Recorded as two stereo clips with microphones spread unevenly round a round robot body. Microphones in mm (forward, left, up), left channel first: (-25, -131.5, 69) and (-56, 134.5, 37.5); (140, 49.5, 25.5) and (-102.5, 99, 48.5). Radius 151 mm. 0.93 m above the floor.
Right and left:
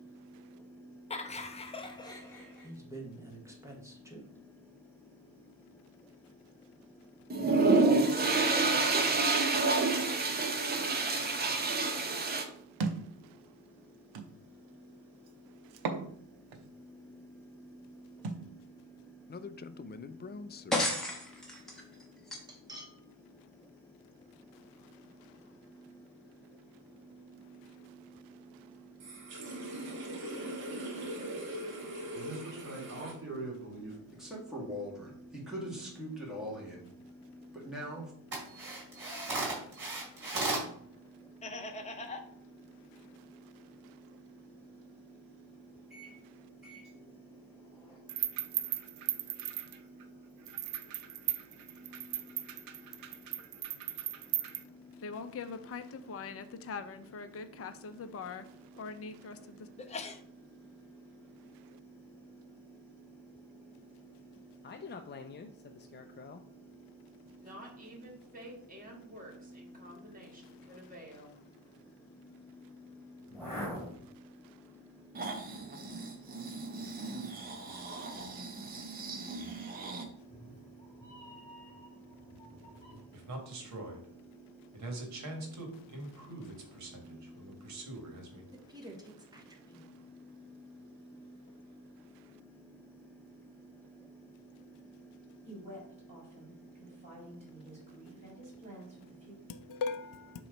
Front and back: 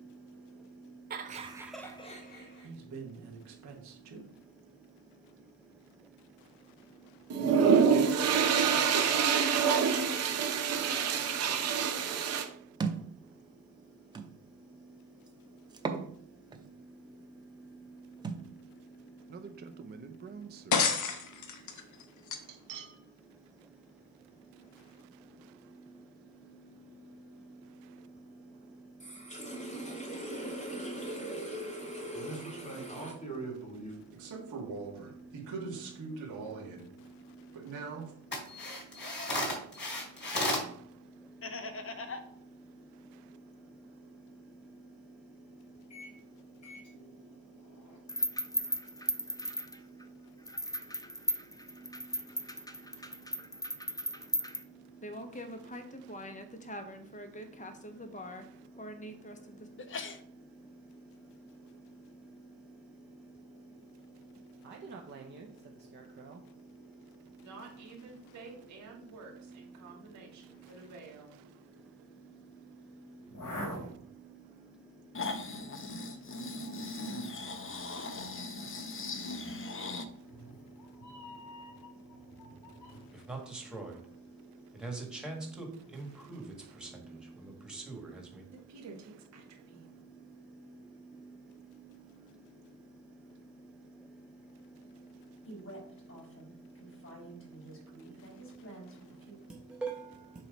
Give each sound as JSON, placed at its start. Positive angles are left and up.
{"t": 1.1, "sound": "laughter", "azimuth_deg": -150, "distance_m": 0.8}
{"t": 2.6, "sound": "a man speaking", "azimuth_deg": 170, "distance_m": 1.7}
{"t": 7.3, "sound": "a toilet flushing", "azimuth_deg": 145, "distance_m": 1.0}
{"t": 12.8, "sound": "a thud", "azimuth_deg": 95, "distance_m": 0.7}
{"t": 19.3, "sound": "a man speaking", "azimuth_deg": -140, "distance_m": 0.5}
{"t": 20.7, "sound": "breaking glass", "azimuth_deg": 5, "distance_m": 0.8}
{"t": 22.5, "sound": "cutlery clinking", "azimuth_deg": 175, "distance_m": 1.1}
{"t": 29.0, "sound": "a running tap", "azimuth_deg": 55, "distance_m": 1.4}
{"t": 32.1, "sound": "a man speaking", "azimuth_deg": 50, "distance_m": 3.0}
{"t": 34.1, "sound": "a man speaking", "azimuth_deg": -175, "distance_m": 1.9}
{"t": 38.3, "sound": "a drill", "azimuth_deg": 40, "distance_m": 2.0}
{"t": 41.4, "sound": "laughter", "azimuth_deg": -15, "distance_m": 0.8}
{"t": 45.9, "sound": "a microwave", "azimuth_deg": 5, "distance_m": 3.5}
{"t": 48.1, "sound": "a rattle", "azimuth_deg": 65, "distance_m": 0.5}
{"t": 55.0, "sound": "a woman speaking", "azimuth_deg": -55, "distance_m": 0.6}
{"t": 59.8, "sound": "a sneeze", "azimuth_deg": -15, "distance_m": 0.6}
{"t": 64.6, "sound": "a man speaking", "azimuth_deg": -140, "distance_m": 0.5}
{"t": 67.4, "sound": "a woman speaking", "azimuth_deg": 155, "distance_m": 2.5}
{"t": 73.3, "sound": "a whoosh", "azimuth_deg": 15, "distance_m": 4.0}
{"t": 75.2, "sound": "snoring", "azimuth_deg": 35, "distance_m": 0.6}
{"t": 80.2, "sound": "a cat meowing", "azimuth_deg": -10, "distance_m": 1.4}
{"t": 83.1, "sound": "a man speaking", "azimuth_deg": 80, "distance_m": 1.9}
{"t": 88.5, "sound": "a woman speaking", "azimuth_deg": 165, "distance_m": 1.6}
{"t": 95.5, "sound": "a woman speaking", "azimuth_deg": 25, "distance_m": 4.0}
{"t": 99.5, "sound": "dishes clattering", "azimuth_deg": -105, "distance_m": 0.5}